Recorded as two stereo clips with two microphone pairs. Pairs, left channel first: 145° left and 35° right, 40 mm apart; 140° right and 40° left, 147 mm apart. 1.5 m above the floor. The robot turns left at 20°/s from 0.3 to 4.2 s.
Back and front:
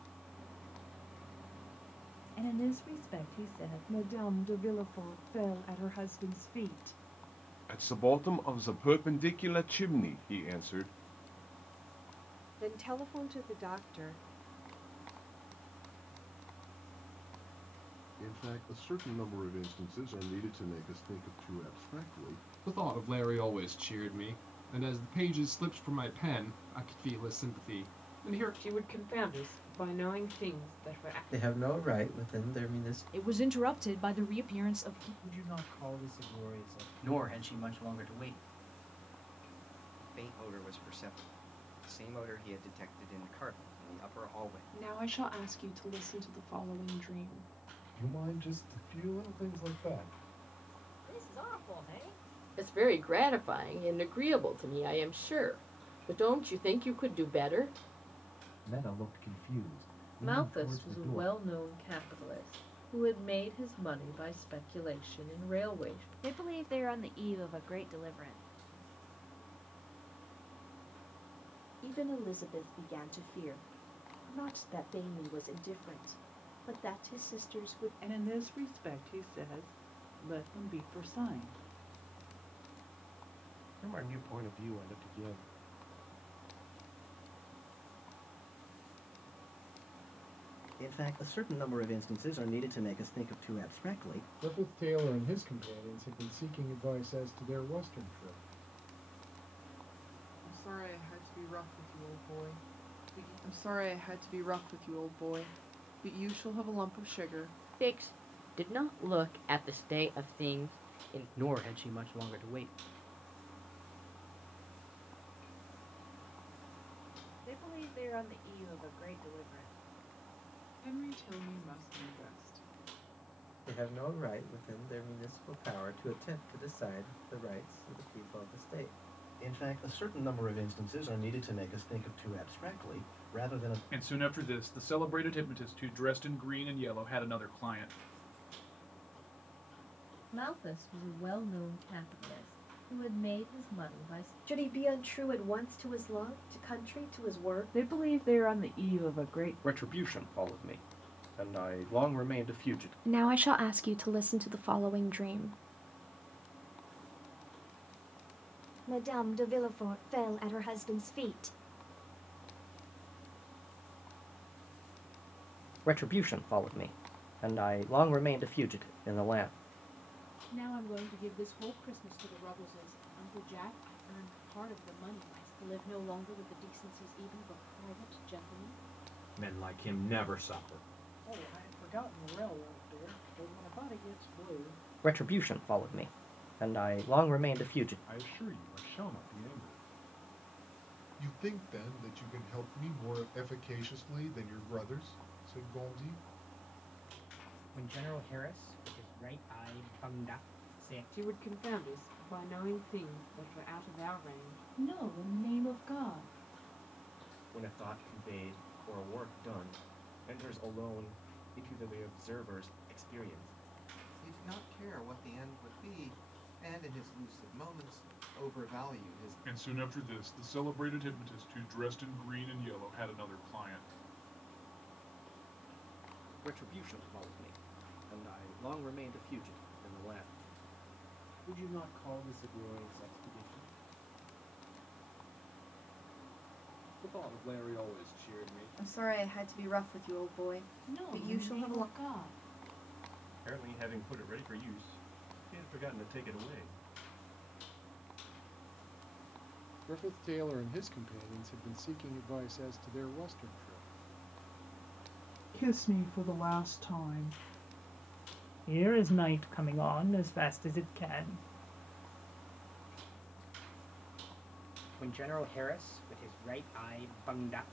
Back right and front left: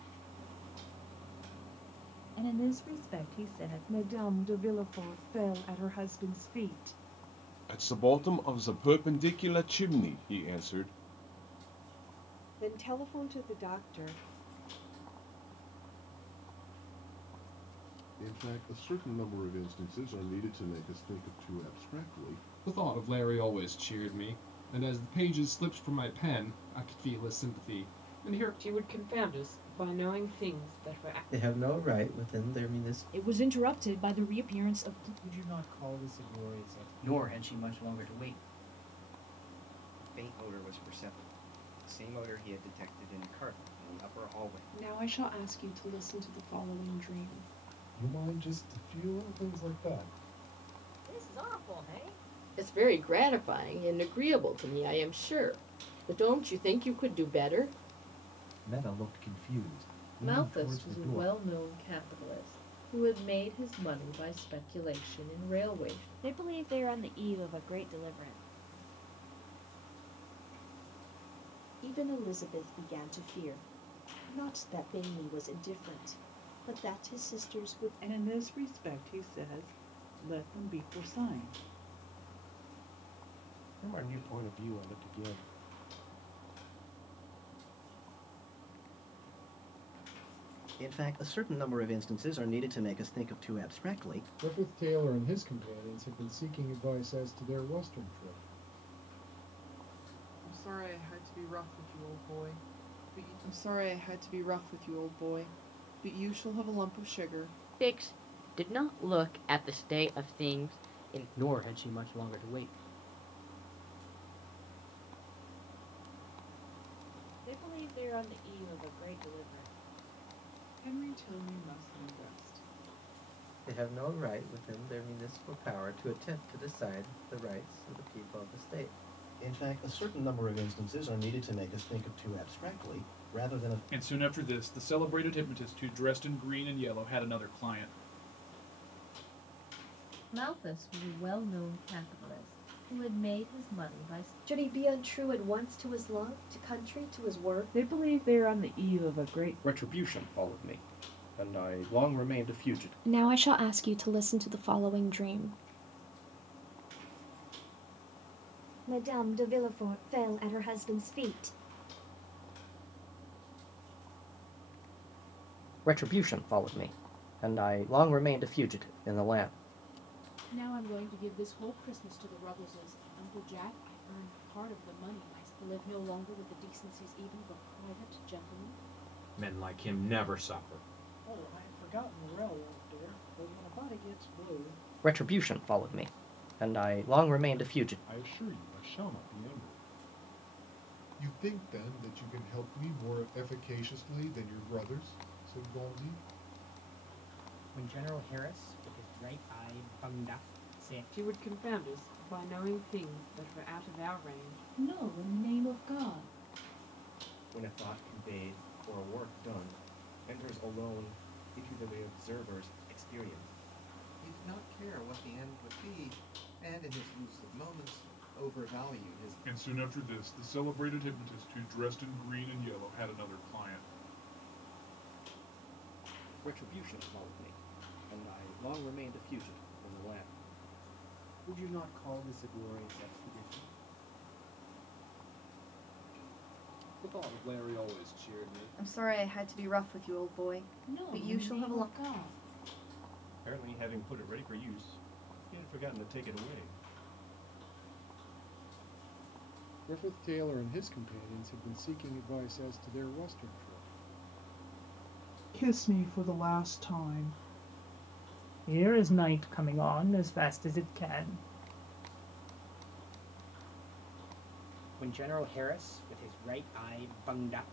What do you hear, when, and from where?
2.4 s a woman speaking: 165° left, 0.9 m; by 3.8 s 135° left, 0.9 m
3.9 s a woman speaking: 125° left, 0.9 m; by 7.0 s 120° left, 0.9 m
7.7 s a man speaking: straight behind, 0.7 m
12.6 s a woman speaking: 105° right, 0.6 m
18.2 s a man speaking: 125° right, 0.7 m
22.7 s a man speaking: 105° right, 1.0 m
28.6 s a woman speaking: 95° left, 1.5 m
31.3 s a man speaking: 80° left, 1.4 m
33.1 s a woman speaking: 40° left, 0.7 m
35.2 s a man speaking: 80° left, 1.6 m
37.0 s a man speaking: 135° right, 1.8 m
40.0 s a man speaking: 65° left, 1.1 m
44.7 s a woman speaking: 145° right, 1.0 m
48.0 s a man speaking: straight behind, 2 m
51.1 s a man speaking: 115° left, 1.3 m
52.6 s a woman speaking: 15° left, 0.9 m
58.6 s a man speaking: 140° left, 1.4 m
60.2 s a woman speaking: 160° right, 1.1 m
66.2 s a woman speaking: 40° left, 0.6 m
71.8 s a woman speaking: 170° right, 1.0 m
78.0 s a woman speaking: 20° left, 0.9 m
83.8 s a man speaking: 95° right, 0.8 m
90.8 s a man speaking: 125° left, 0.8 m
94.4 s a man speaking: 20° left, 1.1 m
100.4 s a woman speaking: 120° left, 1.3 m
103.4 s a woman speaking: 20° left, 0.6 m
107.8 s a man speaking: 35° right, 0.5 m
111.4 s a man speaking: 85° right, 0.5 m
117.5 s a woman speaking: 175° left, 2 m
120.8 s a woman speaking: 140° right, 1.8 m
123.7 s a man speaking: 125° left, 1.4 m
129.4 s a man speaking: straight behind, 2 m
133.9 s a man speaking: 170° right, 1.2 m
140.3 s a woman speaking: 140° left, 1.6 m
144.5 s a woman speaking: 100° left, 1.3 m
147.7 s a woman speaking: 70° left, 0.8 m
149.6 s a man speaking: 155° right, 1.1 m
153.1 s a woman speaking: 10° left, 0.5 m
158.9 s a woman speaking: 70° left, 1.1 m
165.9 s a man speaking: 155° left, 0.7 m
170.5 s a woman speaking: 170° right, 1.5 m
175.6 s a woman speaking: 160° right, 1.4 m
179.4 s a man speaking: 130° left, 1.3 m
181.3 s a man speaking: 165° right, 1.8 m
185.0 s a man speaking: 135° left, 0.7 m
188.1 s a man speaking: 175° left, 1.0 m
191.2 s a man speaking: 130° right, 1.4 m
197.7 s a man speaking: 90° left, 1.8 m
201.1 s a woman speaking: 145° left, 1.0 m
204.8 s a woman speaking: 75° left, 1.4 m
207.5 s a man speaking: 140° right, 1.6 m
214.2 s a man speaking: 135° right, 2 m
219.4 s a man speaking: 130° right, 1.7 m
226.4 s a man speaking: 125° right, 1.7 m
231.5 s a man speaking: 170° left, 1.4 m
237.0 s a man speaking: 100° left, 1.2 m
238.8 s a woman speaking: 140° left, 1.2 m
240.8 s a woman speaking: 135° right, 1.9 m
243.4 s a man speaking: 5° left, 1.2 m
249.9 s a man speaking: 130° right, 0.7 m
255.5 s a woman speaking: 160° left, 1.0 m
258.7 s a woman speaking: 155° left, 0.8 m
265.0 s a man speaking: 85° left, 1.1 m